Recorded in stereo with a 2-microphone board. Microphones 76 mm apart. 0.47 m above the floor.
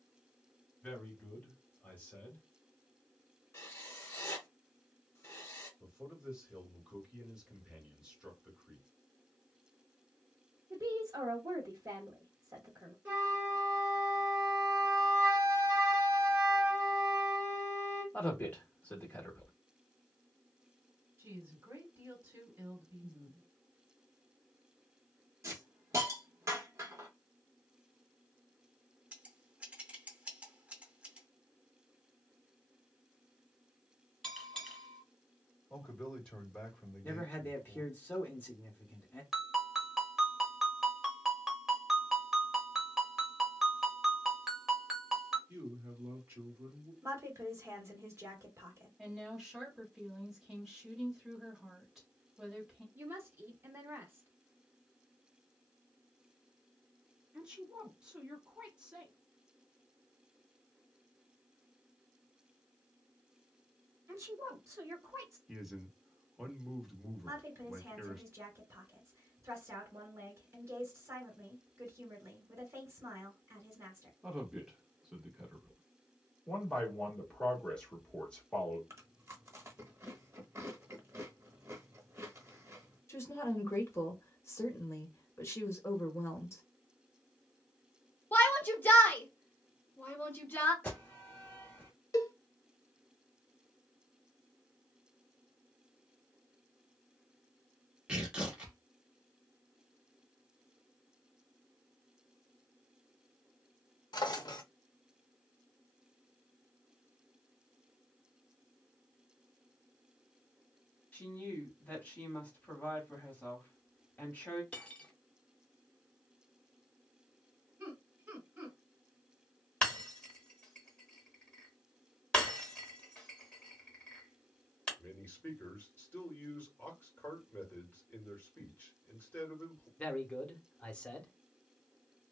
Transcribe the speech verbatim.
Very good, I said. The foot of this hill, Mukoki and his companions struck the creek. The bees are a worthy family, said the colonel. Not a bit, said the caterpillar. She is a great deal too ill to be moved. Uncle Billy turned back from the gate. Never had they appeared so insignificant. And you have loved children. Matvey put his hands in his jacket pocket. And now sharper feelings came shooting through her heart. Whether pain... You must eat and then rest. And she won't, so you're quite safe. And she won't, so you're quite... He is an unmoved mover. Matvey put his hands in his jacket pockets, thrust out one leg, and gazed silently, good-humoredly, with a faint smile, at his master. Not a bit, said the caterpillar. One by one, the progress reports followed. She was not ungrateful, certainly, but she was overwhelmed. Why won't you die? Why won't you die? She knew that she must provide for herself, and chose... Many speakers still use ox cart methods in their speech instead of... Very good, I said.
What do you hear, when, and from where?
0.8 s a man speaking: 25° left (ahead or behind), 1.3 m
3.5 s writing: 35° left (ahead or behind), 1.0 m
5.8 s a man speaking: 10° right (ahead or behind), 1.5 m
10.7 s a woman speaking: 35° right (ahead or behind), 1.0 m
13.1 s a flute: 30° right (ahead or behind), 1.4 m
18.1 s a man speaking: 25° left (ahead or behind), 0.9 m
21.2 s a woman speaking: 25° right (ahead or behind), 1.7 m
25.4 s a hiss: 40° right (ahead or behind), 0.8 m
29.1 s scissors: 15° right (ahead or behind), 0.5 m
34.2 s a bell: 5° left (ahead or behind), 0.9 m
35.7 s a man speaking: 15° left (ahead or behind), 1.2 m
37.0 s a man speaking: 30° left (ahead or behind), 0.8 m
39.3 s a ringtone: 5° right (ahead or behind), 0.9 m
45.5 s a man speaking: 35° right (ahead or behind), 1.6 m
47.0 s a woman speaking: 40° right (ahead or behind), 1.2 m
49.0 s a woman speaking: 5° right (ahead or behind), 1.4 m
53.0 s a woman speaking: 30° right (ahead or behind), 0.8 m
57.3 s a woman speaking: 15° right (ahead or behind), 1.3 m
64.1 s a woman speaking: 45° right (ahead or behind), 1.3 m
65.5 s a man speaking: centre (ahead or behind), 0.9 m
67.2 s a woman speaking: 40° right (ahead or behind), 1.5 m
74.2 s a man speaking: 10° right (ahead or behind), 0.8 m
76.5 s a man speaking: 15° left (ahead or behind), 1.3 m
78.9 s chewing: 40° right (ahead or behind), 0.7 m
83.1 s a woman speaking: 40° left (ahead or behind), 0.9 m
88.3 s a shout: 30° left (ahead or behind), 0.9 m
90.8 s an alarm: 25° left (ahead or behind), 1.1 m
92.1 s a cowbell: 50° left (ahead or behind), 0.5 m
98.1 s tearing paper: 10° right (ahead or behind), 1.3 m
104.1 s a drawer: 65° left (ahead or behind), 0.6 m
111.1 s a woman speaking: 25° left (ahead or behind), 1.4 m
114.7 s cutlery clinking: 20° left (ahead or behind), 0.6 m
117.8 s laughter: 25° right (ahead or behind), 1.7 m
119.8 s breaking glass: 15° left (ahead or behind), 1.1 m
125.0 s a man speaking: 25° left (ahead or behind), 1.1 m
130.0 s a man speaking: 15° left (ahead or behind), 0.8 m